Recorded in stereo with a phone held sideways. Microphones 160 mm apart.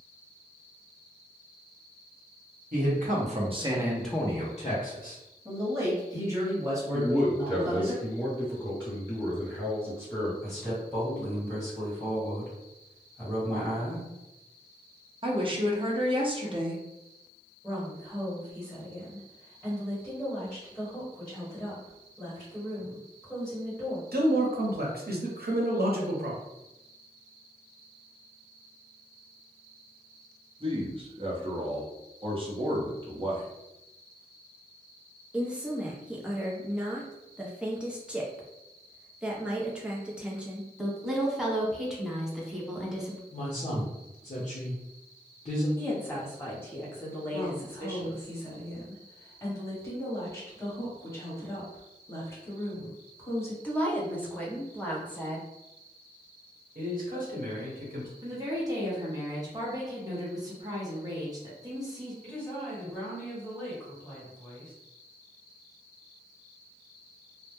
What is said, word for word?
He had come from San Antonio, Texas. From the lake, he journeyed westward. It would, nevertheless, be more difficult to endure than Hal's experiment. I stepped boldly and briskly forward. I rubbed my eye. I wish you had heard her yesterday. Wrong cove, he said again, and lifting the latch to the hook which held it up, left the room, closing the door. Still more complex is the criminological problem. These, after all, are subordinate to what? In Sumer, he uttered not the faintest chip that might attract attention. The little fellow patronized the feeble and disappointed. My son, said she. Dism he had satisfied T X and delayed his suspicions, he said again, and lifting the latch to the hook which held it up, left the room, closing. Delighted, Miss Quinton, Blount said. It is customary to complete. From the very day of her marriage, Barbaik had noted with surprise and rage that things ceased. It is I, the brownie of the lake, replied the voice.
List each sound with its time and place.
2.7 s a man speaking: 60° right (ahead or behind), 1.0 m; by 5.2 s 60° left (ahead or behind), 0.9 m
5.5 s a man speaking: 20° right (ahead or behind), 1.1 m
6.9 s a man speaking: 15° left (ahead or behind), 1.0 m
10.4 s a man speaking: centre (ahead or behind), 1.4 m
15.2 s a woman speaking: 30° right (ahead or behind), 0.5 m
17.6 s a woman speaking: 5° left (ahead or behind), 1.3 m
24.1 s a man speaking: 75° right (ahead or behind), 0.7 m
30.6 s a man speaking: 35° right (ahead or behind), 0.7 m
35.3 s a woman speaking: 5° right (ahead or behind), 0.6 m
40.8 s a woman speaking: 5° right (ahead or behind), 0.7 m
43.3 s a man speaking: 45° left (ahead or behind), 0.7 m
45.8 s a woman speaking: 15° left (ahead or behind), 0.9 m
47.3 s a woman speaking: 15° left (ahead or behind), 1.2 m
53.6 s a woman speaking: 10° left (ahead or behind), 0.6 m
56.8 s a man speaking: 60° right (ahead or behind), 1.0 m
58.2 s a woman speaking: 25° right (ahead or behind), 0.9 m
62.2 s a woman speaking: 10° left (ahead or behind), 1.4 m